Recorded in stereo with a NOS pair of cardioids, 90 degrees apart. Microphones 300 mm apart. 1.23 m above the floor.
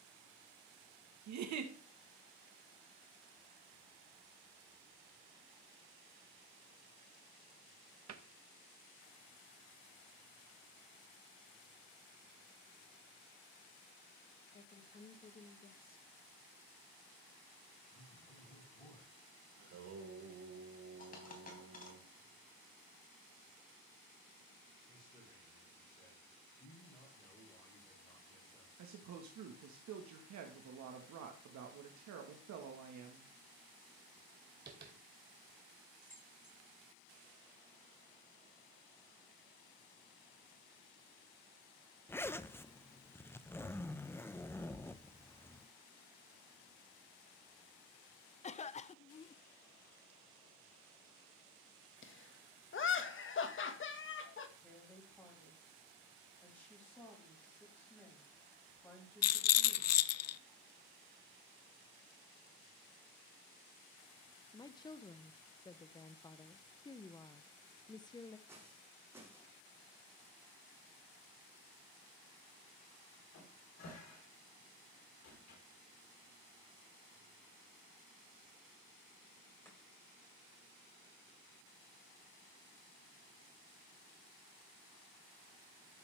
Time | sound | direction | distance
1.3 | a giggle | 65° right | 1.4 m
8.1 | a cupboard door | 60° right | 1.1 m
14.5 | a woman speaking | 30° left | 1.3 m
17.9 | a man speaking | 20° left | 6.5 m
19.6 | singing | 65° right | 5.5 m
21.0 | a dropped coin | 30° left | 3.5 m
24.9 | a man speaking | 15° left | 6 m
28.8 | a man speaking | 70° right | 1.5 m
34.7 | tapping | 35° right | 2.5 m
36.0 | keys jangling | 10° left | 7 m
42.1 | a zipper | 10° left | 0.5 m
48.4 | a cough | 25° left | 0.5 m
52.0 | laughter | 40° left | 1.6 m
54.6 | a woman speaking | 5° left | 6 m
59.2 | a rattle | 55° left | 0.6 m
64.5 | a woman speaking | 15° left | 0.5 m
68.5 | footsteps | 10° right | 4 m
73.3 | a cupboard door | 55° left | 3.5 m
79.7 | chopping | 10° left | 5.5 m